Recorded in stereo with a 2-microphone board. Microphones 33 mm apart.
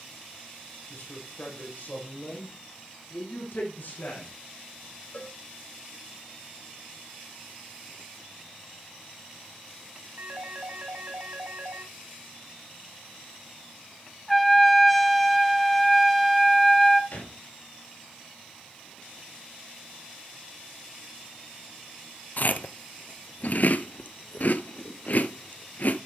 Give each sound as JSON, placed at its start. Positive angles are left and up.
{"t": 0.9, "sound": "a man speaking", "side_deg": 75, "distance_m": 4.0}
{"t": 5.1, "sound": "a cowbell", "side_deg": 75, "distance_m": 1.8}
{"t": 10.2, "sound": "a phone ringing", "side_deg": -80, "distance_m": 4.5}
{"t": 14.3, "sound": "a trumpet", "side_deg": 5, "distance_m": 0.9}
{"t": 17.1, "sound": "a thud", "side_deg": 80, "distance_m": 5.5}
{"t": 22.4, "sound": "chewing", "side_deg": 60, "distance_m": 0.6}